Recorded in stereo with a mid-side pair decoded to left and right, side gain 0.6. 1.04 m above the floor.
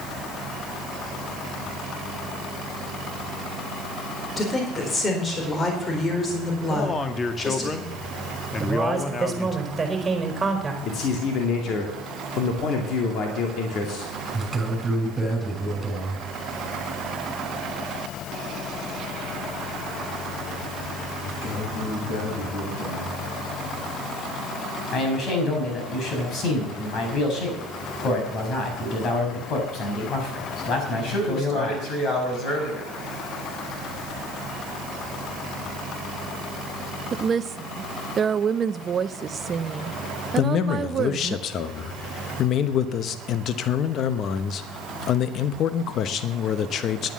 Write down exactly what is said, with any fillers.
To think that sin should lie for years in the blood. Come along, dear children. And we all went out this moment that he came in contact. It sees even nature from the point of view of ideal interests. I am ashamed only that you should have seen me in my real shape, for it was I who devoured the corpse and the offerings. Last night should have started three hours earlier. But listen, there are women's voices singing. The memory of those ships, however, remained with us and determined our minds on the important question where the traits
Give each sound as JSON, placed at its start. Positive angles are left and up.
{"t": 4.4, "sound": "a woman speaking", "azimuth_deg": 30, "distance_m": 4.0}
{"t": 6.7, "sound": "a man speaking", "azimuth_deg": 30, "distance_m": 1.6}
{"t": 8.6, "sound": "a man speaking", "azimuth_deg": -20, "distance_m": 4.0}
{"t": 10.8, "sound": "a man speaking", "azimuth_deg": 55, "distance_m": 2.5}
{"t": 14.3, "sound": "a man speaking", "azimuth_deg": -15, "distance_m": 6.5}
{"t": 21.2, "sound": "a man speaking", "azimuth_deg": 60, "distance_m": 9.0}
{"t": 24.9, "sound": "a man speaking", "azimuth_deg": 50, "distance_m": 5.5}
{"t": 30.9, "sound": "a man speaking", "azimuth_deg": 50, "distance_m": 5.5}
{"t": 37.1, "sound": "a woman speaking", "azimuth_deg": -35, "distance_m": 0.7}
{"t": 40.4, "sound": "a man speaking", "azimuth_deg": 55, "distance_m": 0.9}